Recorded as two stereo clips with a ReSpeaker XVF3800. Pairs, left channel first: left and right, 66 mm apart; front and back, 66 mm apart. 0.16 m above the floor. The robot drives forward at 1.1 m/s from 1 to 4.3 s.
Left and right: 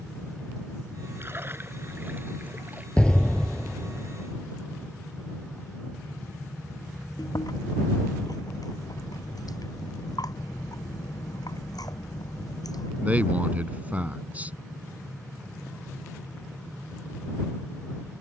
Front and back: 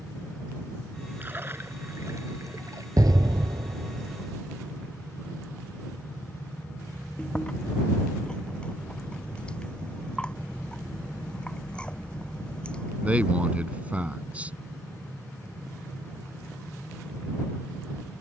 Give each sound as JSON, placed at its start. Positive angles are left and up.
{"t": 1.2, "sound": "a splash", "azimuth_deg": -125}
{"t": 3.0, "sound": "an explosion", "azimuth_deg": 160}
{"t": 7.2, "sound": "chewing", "azimuth_deg": 75}
{"t": 13.0, "sound": "a man speaking", "azimuth_deg": -130}